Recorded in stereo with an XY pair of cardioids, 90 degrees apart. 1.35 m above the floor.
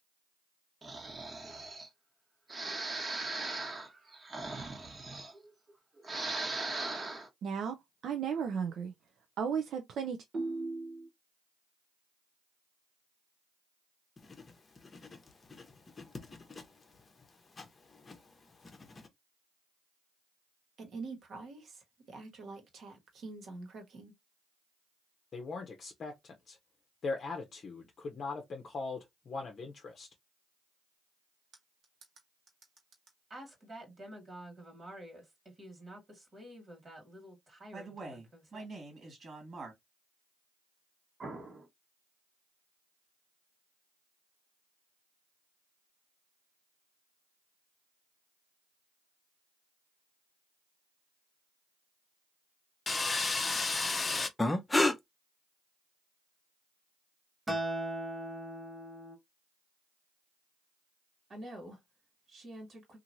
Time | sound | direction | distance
0.8 | snoring | 30° right | 1.2 m
7.4 | a woman speaking | 65° right | 0.5 m
10.3 | a ringtone | 50° right | 0.8 m
14.2 | writing | 35° left | 0.8 m
20.8 | a woman speaking | 60° right | 1.3 m
25.3 | a man speaking | 55° left | 0.6 m
31.5 | cutlery clinking | 65° right | 1.3 m
33.3 | a woman speaking | 35° right | 1.6 m
37.7 | a man speaking | 45° right | 1.8 m
41.2 | an explosion | 50° right | 1.5 m
52.9 | sawing | 35° left | 0.6 m
54.4 | breathing | 20° left | 0.6 m
57.5 | a guitar | 15° right | 1.3 m
61.3 | a woman speaking | 40° right | 1.7 m